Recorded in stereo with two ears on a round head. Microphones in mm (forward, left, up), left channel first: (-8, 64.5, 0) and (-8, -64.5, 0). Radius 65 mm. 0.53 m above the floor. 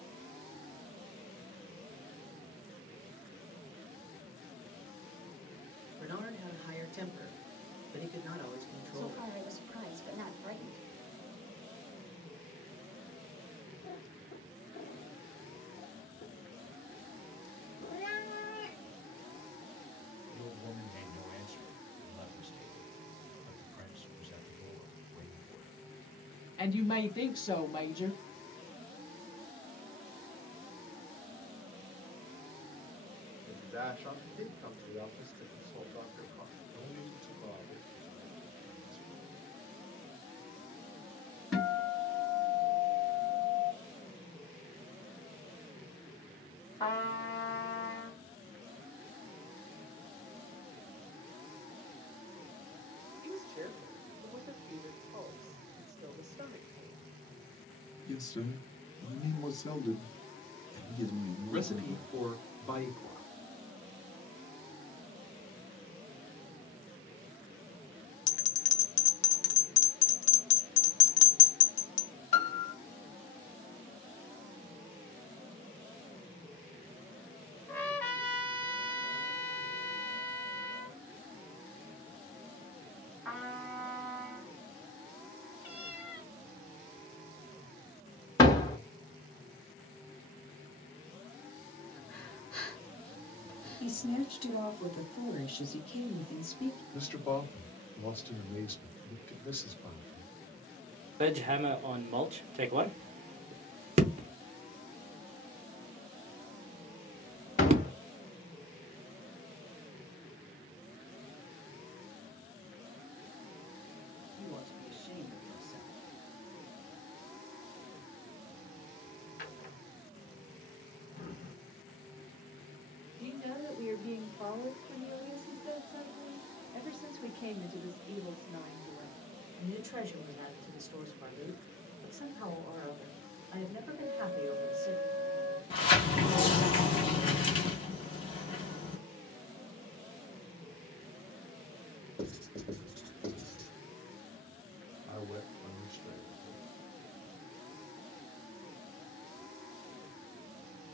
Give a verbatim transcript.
Bernard had a higher temper, but he could not always control it. So far I was surprised, but not frightened. The old woman made no answer. The love was taken, but the prince was at the door, waiting for her. And you may think so, Major. Missus Ashon did come to the office to consult Doctor Carr. No need to bother. He was cheerful, but with a fevered pulse and still the stomach pain. Yes, sir. I mean more seldom. And he is my immortal recipe brother. For Baikwa. He snatched it off with a flourish as he came within speaking. Mister Botham, lost in amazement, looked at Missus Botham. Ledge hammer on mulch, take one. You ought to be ashamed of yourself. Do you know that we are being followed, Cornelius? He said suddenly. Ever since we came into this evil-smelling dorp. A new treasure was added to the stores of our loot, but somehow or other, I have never been happy over the city. I wept unrestrainedly.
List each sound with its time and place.
6.0 s a man speaking: 15° right (ahead or behind), 1.6 m
8.9 s a woman speaking: 20° right (ahead or behind), 1.7 m
13.8 s a cat meowing: 60° left (ahead or behind), 1.0 m
20.3 s a man speaking: centre (ahead or behind), 2 m
26.6 s a woman speaking: 30° left (ahead or behind), 0.9 m
33.5 s a man speaking: 15° right (ahead or behind), 1.5 m
36.7 s a man speaking: 5° right (ahead or behind), 1.9 m
41.5 s a guitar: centre (ahead or behind), 1.9 m
46.8 s a trumpet: 25° left (ahead or behind), 1.4 m
53.2 s a woman speaking: 25° right (ahead or behind), 1.6 m
58.1 s a man speaking: 25° left (ahead or behind), 0.7 m
61.5 s a man speaking: 10° left (ahead or behind), 1.1 m
68.3 s a bell: 50° left (ahead or behind), 0.7 m
72.3 s a piano: 45° left (ahead or behind), 0.6 m
77.7 s a trumpet: 15° left (ahead or behind), 0.8 m
83.2 s a trumpet: centre (ahead or behind), 1.1 m
85.6 s a cat meowing: 5° right (ahead or behind), 1.7 m
88.4 s a door slam: 25° left (ahead or behind), 0.8 m
92.0 s breathing: 10° left (ahead or behind), 0.8 m
93.8 s a woman speaking: 40° left (ahead or behind), 1.6 m
96.9 s a man speaking: 15° left (ahead or behind), 1.1 m
101.2 s hammering: 45° right (ahead or behind), 0.5 m
107.6 s a door slam: 55° left (ahead or behind), 1.2 m
114.4 s a man speaking: centre (ahead or behind), 2.0 m
119.4 s a drawer: 60° left (ahead or behind), 0.7 m
123.2 s a woman speaking: 10° right (ahead or behind), 1.0 m
129.6 s a woman speaking: 20° right (ahead or behind), 1.5 m
134.0 s a flute: 50° right (ahead or behind), 0.7 m
135.7 s a sliding door: 35° left (ahead or behind), 0.9 m
142.2 s writing: 40° right (ahead or behind), 1.3 m
145.1 s a man speaking: 30° right (ahead or behind), 1.5 m